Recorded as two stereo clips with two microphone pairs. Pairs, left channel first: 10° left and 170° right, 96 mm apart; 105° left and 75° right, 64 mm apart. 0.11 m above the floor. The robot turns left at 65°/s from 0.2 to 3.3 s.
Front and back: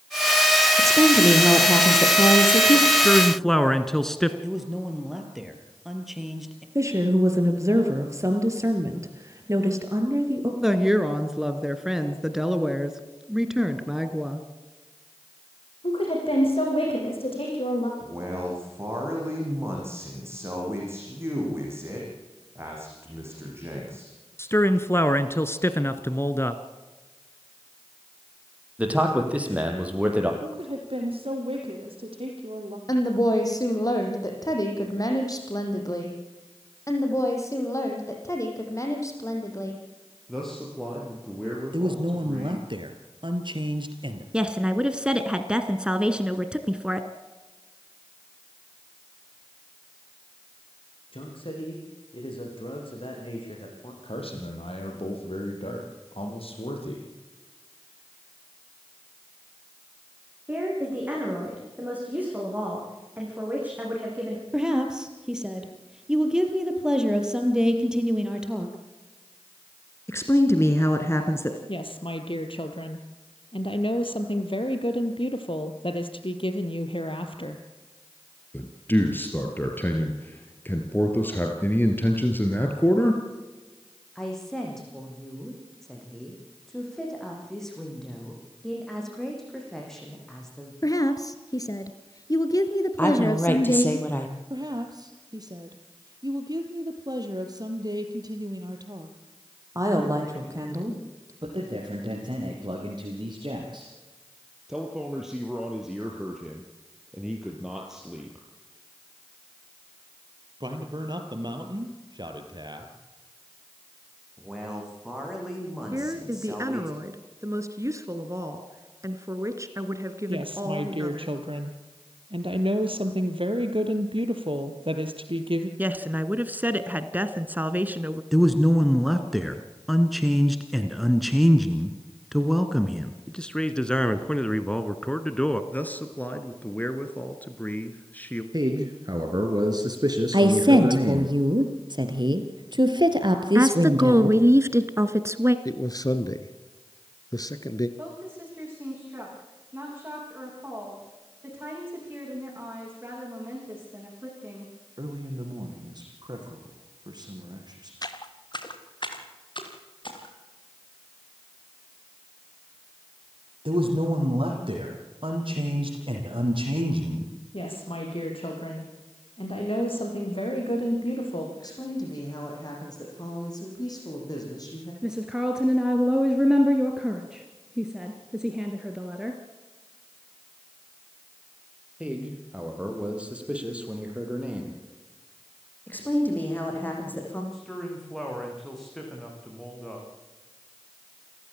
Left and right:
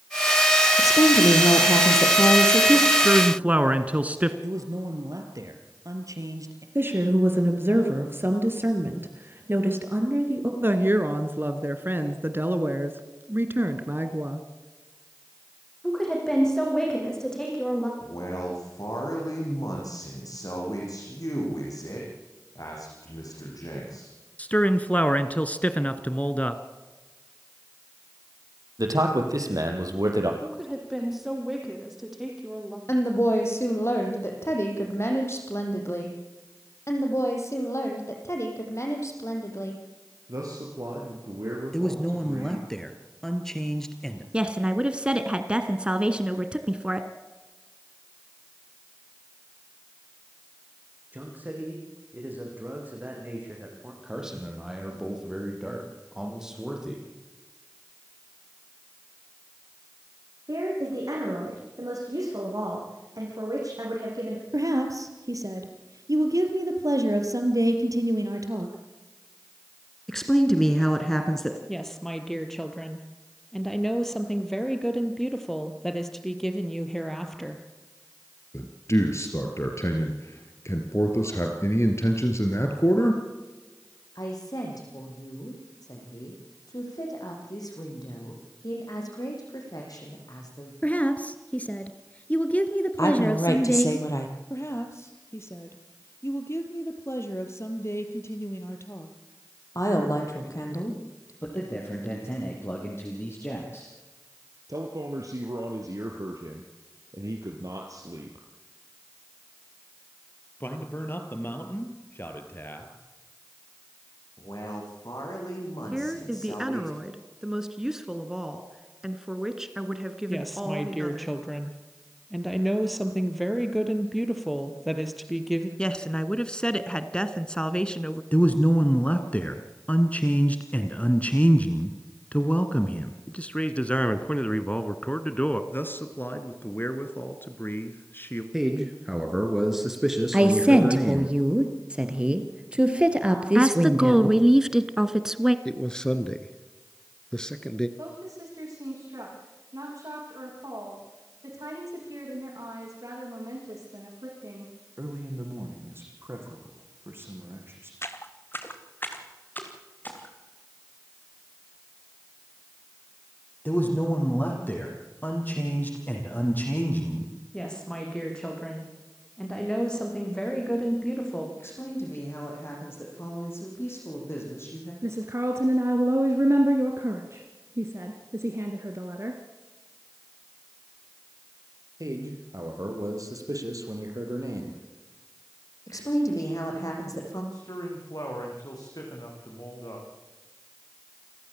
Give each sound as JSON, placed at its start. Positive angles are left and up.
{"t": 0.8, "sound": "a woman speaking", "azimuth_deg": 140, "distance_m": 3.0}
{"t": 2.9, "sound": "a man speaking", "azimuth_deg": -45, "distance_m": 1.2}
{"t": 4.4, "sound": "a man speaking", "azimuth_deg": -85, "distance_m": 3.5}
{"t": 6.8, "sound": "a woman speaking", "azimuth_deg": -120, "distance_m": 3.0}
{"t": 10.6, "sound": "a woman speaking", "azimuth_deg": -90, "distance_m": 1.9}
{"t": 15.8, "sound": "a woman speaking", "azimuth_deg": 20, "distance_m": 8.0}
{"t": 18.0, "sound": "a man speaking", "azimuth_deg": 125, "distance_m": 7.0}
{"t": 24.4, "sound": "a man speaking", "azimuth_deg": 50, "distance_m": 1.3}
{"t": 28.8, "sound": "a man speaking", "azimuth_deg": -95, "distance_m": 4.0}
{"t": 30.4, "sound": "a woman speaking", "azimuth_deg": -160, "distance_m": 4.5}
{"t": 32.9, "sound": "a woman speaking", "azimuth_deg": 55, "distance_m": 5.0}
{"t": 36.9, "sound": "a woman speaking", "azimuth_deg": 65, "distance_m": 5.0}
{"t": 40.3, "sound": "a man speaking", "azimuth_deg": -80, "distance_m": 4.5}
{"t": 41.7, "sound": "a man speaking", "azimuth_deg": -175, "distance_m": 2.5}
{"t": 44.3, "sound": "a woman speaking", "azimuth_deg": -105, "distance_m": 1.1}
{"t": 51.1, "sound": "a man speaking", "azimuth_deg": -15, "distance_m": 7.0}
{"t": 54.0, "sound": "a man speaking", "azimuth_deg": 5, "distance_m": 5.5}
{"t": 60.5, "sound": "a woman speaking", "azimuth_deg": -100, "distance_m": 7.0}
{"t": 64.5, "sound": "a woman speaking", "azimuth_deg": -90, "distance_m": 3.5}
{"t": 70.1, "sound": "a woman speaking", "azimuth_deg": 25, "distance_m": 1.7}
{"t": 71.7, "sound": "a woman speaking", "azimuth_deg": 20, "distance_m": 2.5}
{"t": 78.5, "sound": "a man speaking", "azimuth_deg": 70, "distance_m": 2.5}
{"t": 84.2, "sound": "a woman speaking", "azimuth_deg": 95, "distance_m": 7.5}
{"t": 90.8, "sound": "a woman speaking", "azimuth_deg": 40, "distance_m": 1.7}
{"t": 93.0, "sound": "a woman speaking", "azimuth_deg": 75, "distance_m": 3.0}
{"t": 94.5, "sound": "a woman speaking", "azimuth_deg": 145, "distance_m": 3.0}
{"t": 99.8, "sound": "a woman speaking", "azimuth_deg": 135, "distance_m": 5.0}
{"t": 101.4, "sound": "a man speaking", "azimuth_deg": 150, "distance_m": 4.0}
{"t": 104.7, "sound": "a man speaking", "azimuth_deg": -85, "distance_m": 2.5}
{"t": 110.6, "sound": "a man speaking", "azimuth_deg": 155, "distance_m": 3.0}
{"t": 114.4, "sound": "a man speaking", "azimuth_deg": 105, "distance_m": 8.0}
{"t": 115.9, "sound": "a woman speaking", "azimuth_deg": -150, "distance_m": 1.9}
{"t": 120.3, "sound": "a woman speaking", "azimuth_deg": -165, "distance_m": 2.5}
{"t": 125.8, "sound": "a woman speaking", "azimuth_deg": 155, "distance_m": 1.1}
{"t": 128.3, "sound": "a man speaking", "azimuth_deg": 95, "distance_m": 1.5}
{"t": 133.3, "sound": "a man speaking", "azimuth_deg": 70, "distance_m": 1.4}
{"t": 135.7, "sound": "a man speaking", "azimuth_deg": 70, "distance_m": 2.0}
{"t": 138.5, "sound": "a man speaking", "azimuth_deg": -160, "distance_m": 2.5}
{"t": 140.3, "sound": "a woman speaking", "azimuth_deg": -145, "distance_m": 2.5}
{"t": 143.6, "sound": "a woman speaking", "azimuth_deg": -150, "distance_m": 1.2}
{"t": 145.7, "sound": "a man speaking", "azimuth_deg": 30, "distance_m": 1.5}
{"t": 148.0, "sound": "a woman speaking", "azimuth_deg": -100, "distance_m": 9.5}
{"t": 155.0, "sound": "a man speaking", "azimuth_deg": -130, "distance_m": 6.0}
{"t": 158.0, "sound": "footsteps", "azimuth_deg": 55, "distance_m": 2.0}
{"t": 163.7, "sound": "a man speaking", "azimuth_deg": 165, "distance_m": 5.5}
{"t": 167.5, "sound": "a woman speaking", "azimuth_deg": 25, "distance_m": 6.5}
{"t": 171.6, "sound": "a woman speaking", "azimuth_deg": 55, "distance_m": 6.0}
{"t": 175.0, "sound": "a woman speaking", "azimuth_deg": -90, "distance_m": 1.9}
{"t": 182.0, "sound": "a man speaking", "azimuth_deg": -95, "distance_m": 4.0}
{"t": 185.9, "sound": "a woman speaking", "azimuth_deg": 80, "distance_m": 7.0}
{"t": 187.5, "sound": "a man speaking", "azimuth_deg": 95, "distance_m": 7.5}